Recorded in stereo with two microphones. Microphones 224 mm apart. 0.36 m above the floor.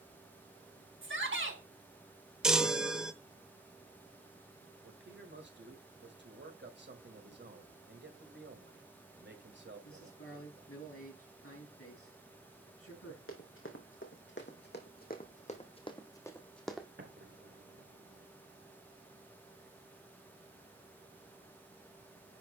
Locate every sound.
1.0 s a shout: 60° right (ahead or behind), 3 m
2.4 s a chime: centre (ahead or behind), 0.8 m
4.8 s a man speaking: 50° right (ahead or behind), 1.8 m
9.8 s a man speaking: 75° left (ahead or behind), 5.5 m
13.3 s running footsteps: 65° left (ahead or behind), 2 m; by 16.9 s 5° right (ahead or behind), 1.3 m
17.0 s an explosion: 55° right (ahead or behind), 3 m